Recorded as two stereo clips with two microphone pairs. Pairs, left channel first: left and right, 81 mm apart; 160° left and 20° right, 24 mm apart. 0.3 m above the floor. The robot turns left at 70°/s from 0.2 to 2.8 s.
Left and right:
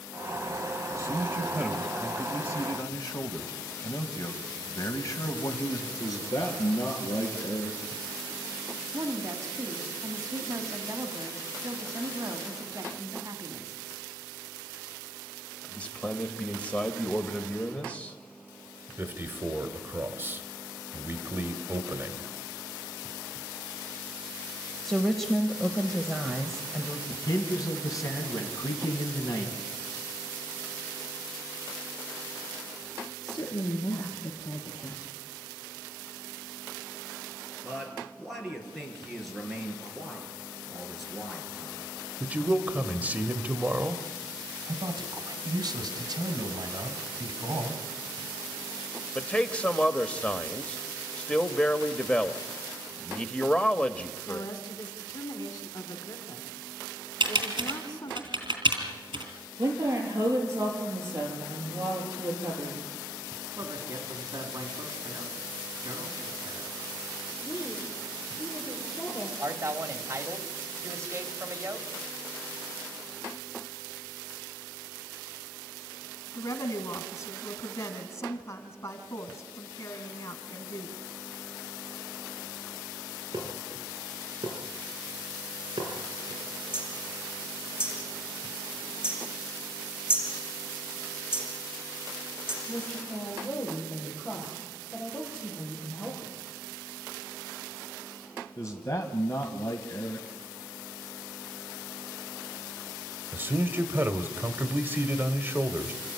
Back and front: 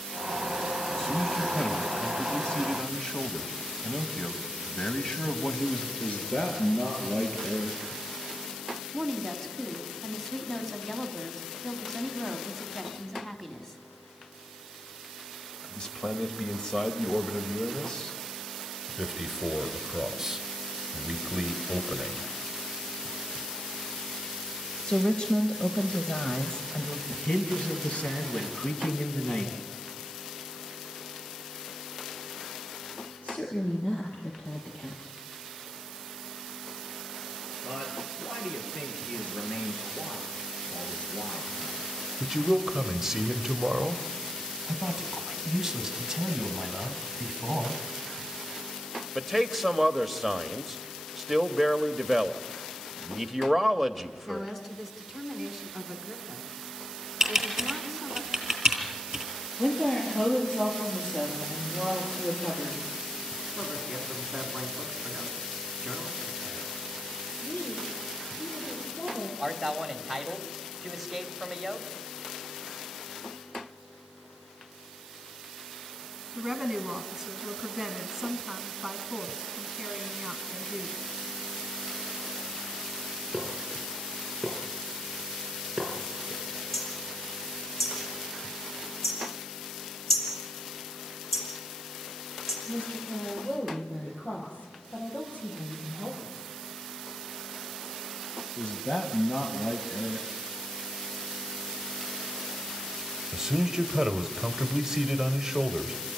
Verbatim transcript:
As soon as Geppetto was comfortably seated on his shoulder, Pinocchio, very sure of what he was... Is that not right there? Morning doves coo, and the sweet notes of yellowbirds fill the sunny grove with suggestions of happiness. Could this planet be inside the orbit of Uranus? fifty-four across. Weekly opening. So Richmond opened his eyes, and the hinges of the sand went creaking in the night. Certainly not, replied the cat. But why do you think he has remained quiet all this while? But you will come and see him tomorrow? I thought it quite useless to tell you, my love, before. But take some other science, still barely developed. Meteorology, for instance. As to this determination of Agrippa, it is not so much... Windburn held himself on the sofa and waddled to a cupboard. Clever gift of the blank books for notes. Journals and journals. Art thou one entitled to escape from a yoke? The revenue officers were prevented sometimes by force from carrying out their duties. Mister Carroll will be very cross, but I don't see how you can help it. Is that not like Eric? As soon as Geppetto was comfortably seated on his shoulders,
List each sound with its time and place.
0.9 s a man speaking: 120° right, 1.8 m; by 5.9 s 110° left, 1.8 m
6.0 s a man speaking: 130° left, 4.5 m
8.9 s a woman speaking: 130° right, 2.5 m
15.6 s a man speaking: 145° left, 1.4 m
19.0 s a man speaking: 90° right, 1.6 m
24.9 s a woman speaking: 170° left, 1.4 m
27.1 s a man speaking: 125° left, 3 m
33.2 s a woman speaking: 125° left, 4.5 m
37.6 s a man speaking: straight behind, 5 m
42.2 s a man speaking: 60° right, 1.1 m
44.7 s a man speaking: 105° right, 2.5 m
49.1 s a man speaking: 50° left, 0.9 m
54.2 s a woman speaking: 70° left, 2.5 m
57.2 s typing on a keyboard: 105° right, 3.5 m
59.6 s a woman speaking: 145° right, 6 m
63.6 s a man speaking: 135° right, 3.5 m
67.4 s a woman speaking: 145° left, 9.5 m
69.4 s a man speaking: 110° right, 1.7 m
76.3 s a woman speaking: 50° left, 2.5 m
83.3 s dishes clattering: 105° right, 4.5 m
86.7 s hammering: 125° right, 4.5 m
92.7 s a woman speaking: 170° left, 8 m
98.6 s a man speaking: 130° left, 1.7 m
103.3 s a man speaking: 65° right, 1.3 m